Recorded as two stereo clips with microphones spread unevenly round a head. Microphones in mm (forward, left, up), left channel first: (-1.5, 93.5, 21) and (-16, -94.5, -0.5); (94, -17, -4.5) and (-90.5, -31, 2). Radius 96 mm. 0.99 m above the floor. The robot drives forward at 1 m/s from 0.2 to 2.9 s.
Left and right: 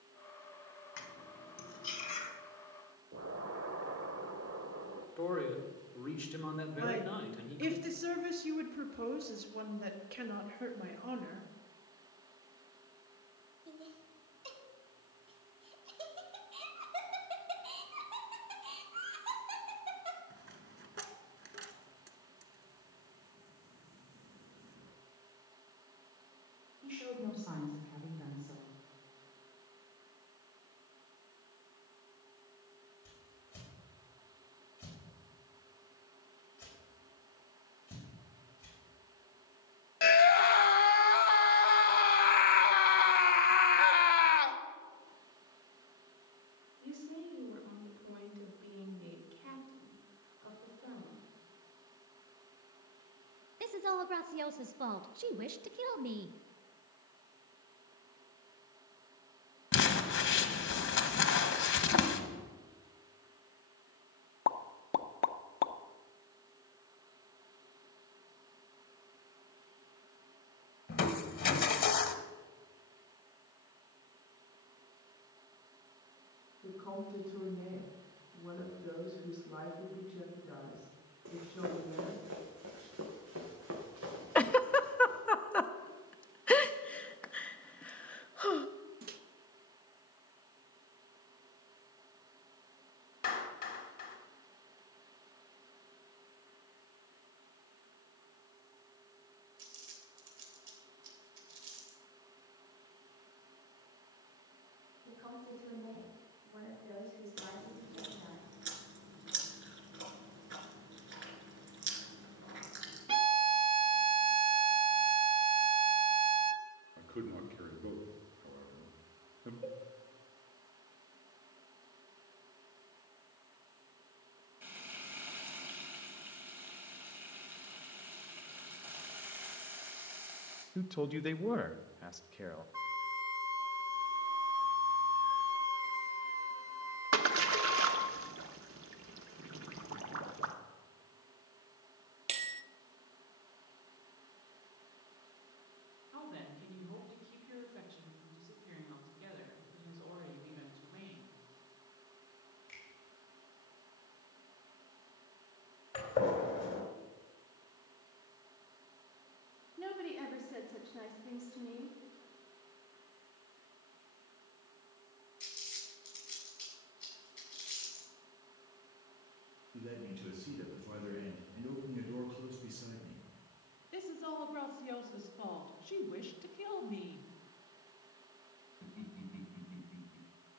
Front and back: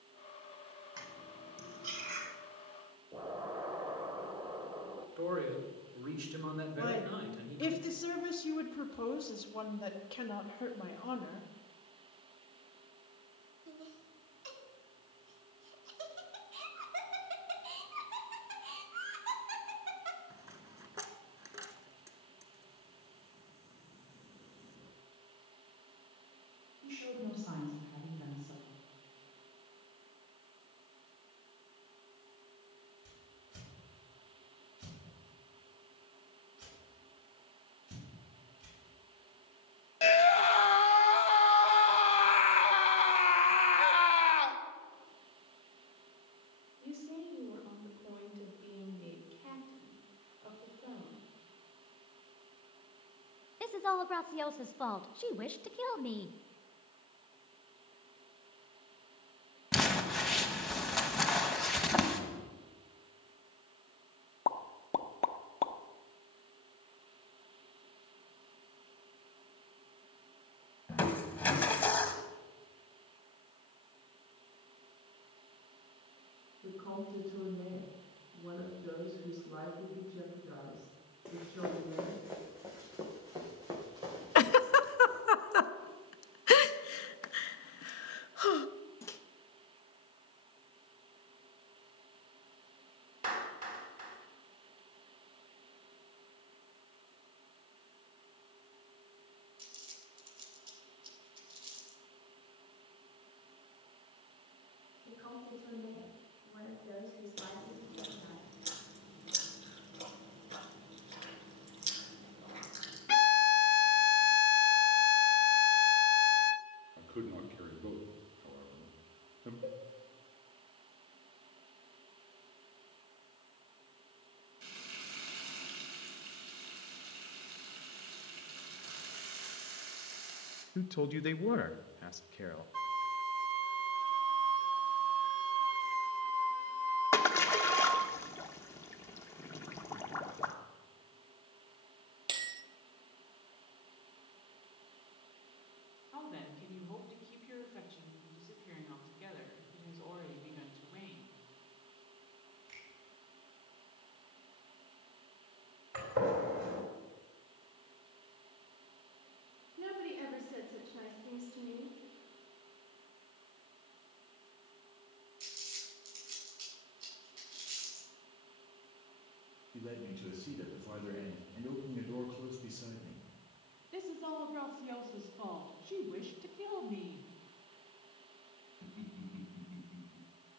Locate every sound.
1.0 s cutlery clinking: 115° left, 1.8 m; by 2.3 s 140° left, 2.5 m
3.1 s an explosion: 105° right, 1.2 m
5.2 s a man speaking: 170° left, 3 m
6.8 s a woman speaking: 60° right, 1.8 m
13.7 s laughter: 155° right, 2 m
20.3 s a dropped coin: 110° right, 1.2 m
26.8 s a woman speaking: straight behind, 3 m
33.0 s a whoosh: 165° left, 5 m
40.0 s a scream: 55° left, 1.0 m
46.8 s a woman speaking: 120° right, 4 m
53.6 s a woman speaking: 75° right, 0.6 m
59.7 s crumpling: 95° left, 1.3 m
64.5 s a pop: 50° left, 0.6 m
70.9 s crushing: 85° left, 1.1 m
76.6 s a woman speaking: straight behind, 7.5 m
81.2 s running footsteps: 90° right, 3 m; by 85.2 s 115° right, 4.5 m
84.3 s a giggle: 5° left, 0.5 m
89.0 s a microwave: 70° right, 0.8 m
93.2 s a clap: 130° left, 2.5 m
99.6 s crumpling: 115° right, 3 m
105.0 s a woman speaking: 170° right, 6.5 m
107.4 s chewing: 120° right, 3 m
113.1 s a violin: 30° right, 0.6 m
117.0 s a man speaking: 130° right, 2 m
119.6 s a cowbell: 150° right, 1.8 m
124.6 s frying: 175° right, 2.0 m
130.8 s a man speaking: 10° right, 0.5 m
132.7 s a flute: 170° right, 1.3 m
137.1 s a splash: 70° right, 1.1 m
142.3 s a bell: 120° right, 0.5 m
146.1 s a woman speaking: 80° right, 3 m
152.7 s a finger snap: 170° left, 5 m
155.9 s a gunshot: 145° left, 4 m
159.8 s a woman speaking: 175° left, 2 m
165.4 s crumpling: 170° left, 6.5 m
169.7 s a man speaking: 105° right, 1.9 m
173.9 s a woman speaking: 135° left, 1.7 m
178.8 s laughter: 175° right, 3.5 m